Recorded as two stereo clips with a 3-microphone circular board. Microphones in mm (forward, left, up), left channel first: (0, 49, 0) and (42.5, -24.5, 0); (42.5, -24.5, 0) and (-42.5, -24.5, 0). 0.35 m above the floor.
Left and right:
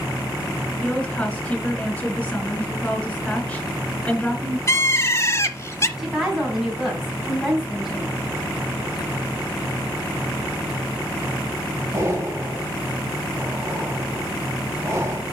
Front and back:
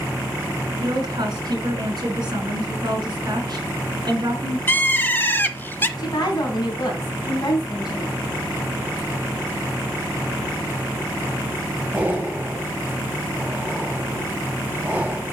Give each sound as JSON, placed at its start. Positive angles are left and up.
{"t": 0.8, "sound": "a woman speaking", "azimuth_deg": -170, "distance_m": 2.5}
{"t": 4.7, "sound": "a bird", "azimuth_deg": 65, "distance_m": 0.7}
{"t": 6.0, "sound": "a woman speaking", "azimuth_deg": 25, "distance_m": 3.5}
{"t": 11.9, "sound": "breathing", "azimuth_deg": -110, "distance_m": 1.4}